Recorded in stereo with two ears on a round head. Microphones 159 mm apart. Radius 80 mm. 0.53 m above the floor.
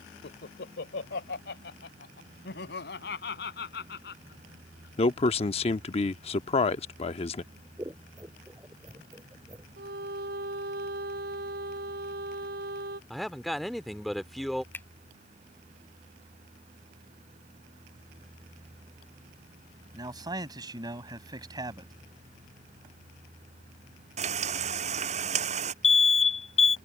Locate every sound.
0.2 s laughter: 60° left (ahead or behind)
5.0 s a man speaking: 35° left (ahead or behind)
7.5 s scissors: 15° right (ahead or behind)
9.8 s a violin: 55° right (ahead or behind)
13.1 s a man speaking: centre (ahead or behind)
14.7 s a finger snap: 10° left (ahead or behind)
19.9 s a man speaking: 25° right (ahead or behind)
24.2 s frying: 40° right (ahead or behind)
25.8 s an alarm: 35° left (ahead or behind)